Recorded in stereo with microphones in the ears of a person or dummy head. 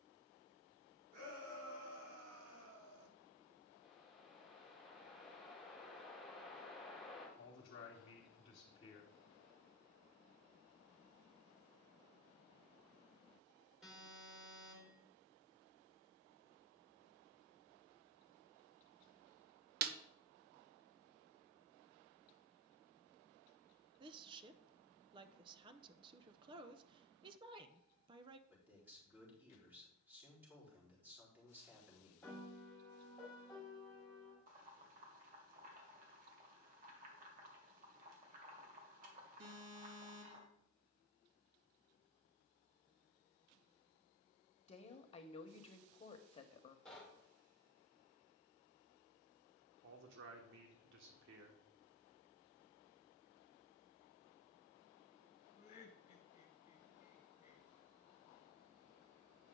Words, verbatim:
All the dried meat will disappear. This ship, like this handsome suit of clothes, is mine by right. But Dick's good ears soon told him that something was happening. Dale, I know you drink port, said the Earl. All the dried meat disappear.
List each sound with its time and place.
1.1 s a shout: 75° right (ahead or behind), 4 m
3.8 s a whoosh: 5° left (ahead or behind), 3 m
7.4 s a man speaking: 60° left (ahead or behind), 1.2 m
13.8 s an alarm: 5° left (ahead or behind), 4.5 m
19.8 s a snare drum: 45° right (ahead or behind), 0.8 m
24.0 s a woman speaking: 20° right (ahead or behind), 0.5 m
28.5 s a man speaking: 5° right (ahead or behind), 4.5 m
32.2 s a piano: 10° left (ahead or behind), 4.5 m
34.5 s boiling: 40° right (ahead or behind), 2 m
39.4 s an alarm: 65° right (ahead or behind), 2.5 m
44.7 s a woman speaking: 25° left (ahead or behind), 1.0 m
46.9 s knocking: 10° left (ahead or behind), 3 m
49.8 s a man speaking: 70° right (ahead or behind), 1.4 m
55.5 s laughter: 40° left (ahead or behind), 1.3 m